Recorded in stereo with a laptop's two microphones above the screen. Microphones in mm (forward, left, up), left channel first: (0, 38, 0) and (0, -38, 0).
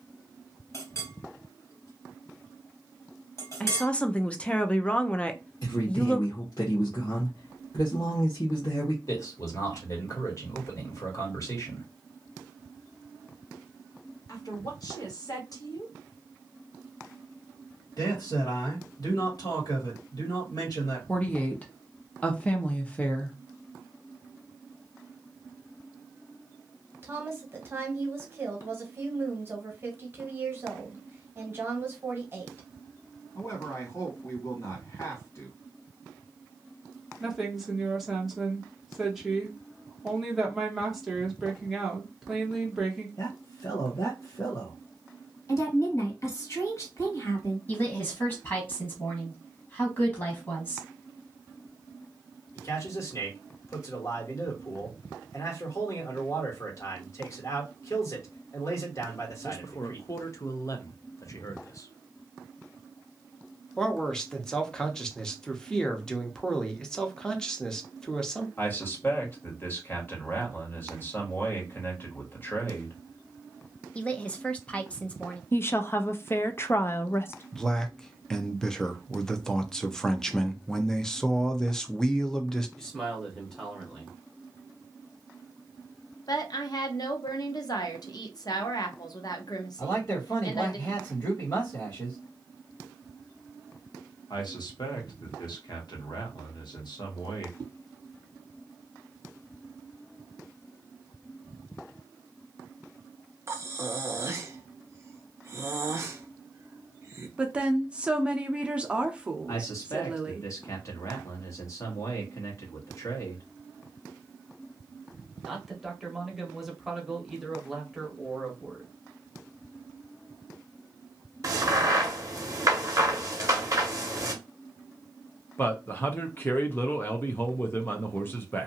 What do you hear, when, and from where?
0.7 s a clink: 40° left (ahead or behind), 1.8 m
3.6 s a woman speaking: 15° left (ahead or behind), 0.5 m
5.6 s a man speaking: 55° left (ahead or behind), 0.9 m
9.1 s a man speaking: 45° left (ahead or behind), 1.7 m
14.3 s a woman speaking: 55° left (ahead or behind), 1.4 m
18.0 s a man speaking: 50° left (ahead or behind), 1.6 m
21.1 s a woman speaking: 20° left (ahead or behind), 0.8 m
27.0 s a woman speaking: 30° right (ahead or behind), 0.9 m
33.4 s a man speaking: 40° left (ahead or behind), 2 m
37.2 s a woman speaking: 5° right (ahead or behind), 0.8 m
43.2 s a man speaking: 45° left (ahead or behind), 0.9 m
45.5 s a woman speaking: 40° left (ahead or behind), 2 m
47.7 s a woman speaking: 30° left (ahead or behind), 1.0 m
52.5 s a man speaking: 40° left (ahead or behind), 1.6 m
59.4 s a man speaking: 45° left (ahead or behind), 0.7 m
63.8 s a man speaking: 10° left (ahead or behind), 0.5 m
68.6 s a man speaking: 30° left (ahead or behind), 1.5 m
74.0 s a woman speaking: 15° left (ahead or behind), 0.5 m
75.5 s a woman speaking: 30° left (ahead or behind), 0.5 m
77.5 s a man speaking: 5° left (ahead or behind), 0.6 m
82.8 s a man speaking: 10° left (ahead or behind), 0.8 m
86.3 s a woman speaking: 60° left (ahead or behind), 0.7 m
89.8 s a man speaking: 55° left (ahead or behind), 1.4 m
94.3 s a man speaking: 70° left (ahead or behind), 1.0 m
97.6 s a whoosh: 30° left (ahead or behind), 1.8 m
103.5 s breathing: 35° right (ahead or behind), 0.6 m
107.4 s a woman speaking: 15° right (ahead or behind), 0.5 m
109.5 s a man speaking: 45° left (ahead or behind), 1.3 m
115.4 s a man speaking: 5° right (ahead or behind), 0.9 m
121.4 s a crack: 45° right (ahead or behind), 0.7 m
125.6 s a man speaking: 25° left (ahead or behind), 0.6 m